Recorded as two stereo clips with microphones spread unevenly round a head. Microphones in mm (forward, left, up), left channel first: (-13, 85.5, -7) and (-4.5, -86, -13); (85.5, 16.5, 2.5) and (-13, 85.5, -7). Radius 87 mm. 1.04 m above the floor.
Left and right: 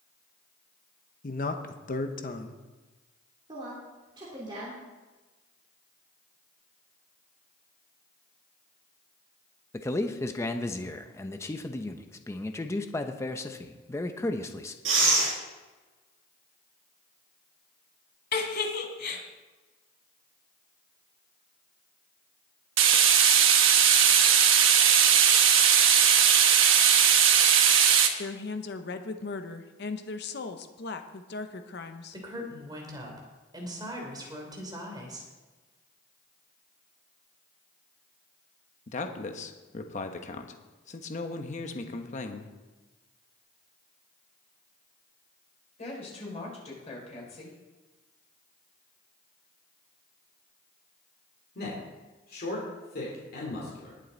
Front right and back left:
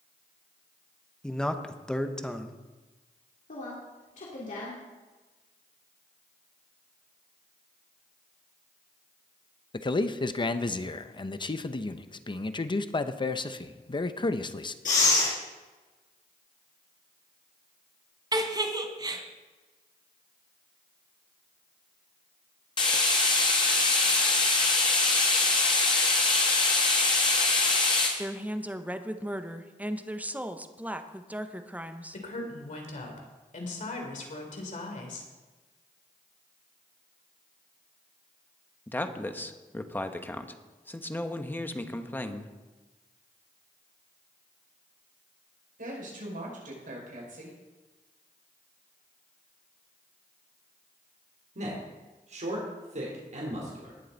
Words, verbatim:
He knocked a third time. The Caliph, his Grand Vizier, and the chief of the eunuchs being introduced by the fair Safie, very courteously Their hands are red with murder, and their souls black with darker crimes. The curtain went up, and Cyrus rubbed his eyes. Doubtless, replied the Count, since no one hears me complain. That is too much, declared Patsy. Ned, short, thick, and muscular,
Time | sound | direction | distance
1.2 | a man speaking | 50° left | 1.1 m
3.5 | a woman speaking | 20° right | 3 m
9.7 | a man speaking | 15° left | 0.8 m
14.8 | breathing | 70° right | 6 m
18.3 | a giggle | 90° left | 1.5 m
22.8 | frying | 100° right | 1.1 m
28.2 | a woman speaking | 70° left | 1.0 m
32.1 | a woman speaking | 20° right | 3 m
38.9 | a man speaking | 40° left | 1.1 m
45.8 | a woman speaking | 145° left | 5.5 m
51.5 | a man speaking | 130° left | 3.5 m